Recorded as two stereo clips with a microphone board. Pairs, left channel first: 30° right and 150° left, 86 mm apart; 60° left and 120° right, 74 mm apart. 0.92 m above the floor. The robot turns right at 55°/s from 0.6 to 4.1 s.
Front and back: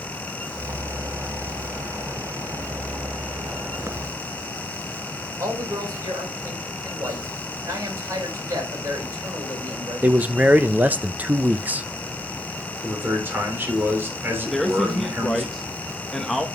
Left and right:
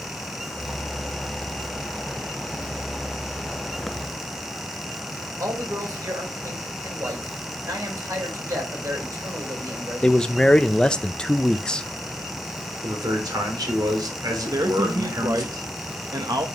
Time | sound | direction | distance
5.4 | a man speaking | 165° right | 4.5 m
10.0 | a man speaking | 120° left | 0.6 m
12.8 | a man speaking | 145° right | 3 m
14.5 | a man speaking | 120° right | 1.0 m